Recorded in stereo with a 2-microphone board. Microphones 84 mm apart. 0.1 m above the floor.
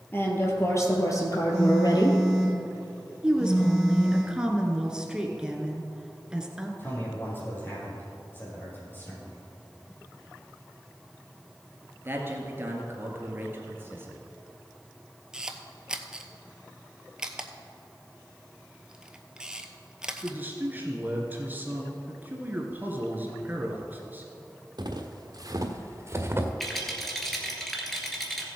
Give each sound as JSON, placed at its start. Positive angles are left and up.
{"t": 0.1, "sound": "a woman speaking", "side_deg": 25, "distance_m": 2.5}
{"t": 1.5, "sound": "a phone buzzing", "side_deg": -5, "distance_m": 3.5}
{"t": 3.2, "sound": "a woman speaking", "side_deg": -10, "distance_m": 1.2}
{"t": 6.8, "sound": "a man speaking", "side_deg": 25, "distance_m": 3.5}
{"t": 12.1, "sound": "a man speaking", "side_deg": -30, "distance_m": 1.7}
{"t": 15.3, "sound": "a camera shutter", "side_deg": -10, "distance_m": 0.8}
{"t": 20.2, "sound": "a man speaking", "side_deg": -25, "distance_m": 1.6}
{"t": 24.8, "sound": "footsteps", "side_deg": -65, "distance_m": 1.8}
{"t": 26.6, "sound": "a rattle", "side_deg": 5, "distance_m": 1.7}